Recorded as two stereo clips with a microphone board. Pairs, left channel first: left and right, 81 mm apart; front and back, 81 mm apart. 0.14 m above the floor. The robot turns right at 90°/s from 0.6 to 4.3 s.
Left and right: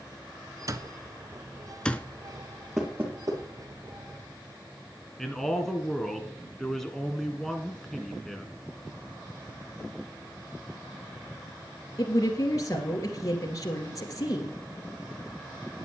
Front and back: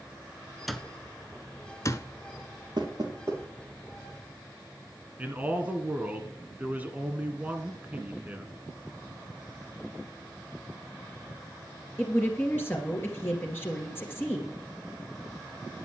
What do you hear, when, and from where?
0.7 s an alarm clock: 90° right, 0.6 m; by 2.1 s 35° left, 0.6 m
2.8 s knocking: 175° right, 3 m; by 3.4 s 115° right, 3 m
5.2 s a man speaking: 170° left, 1.3 m
12.0 s a woman speaking: 60° left, 2.0 m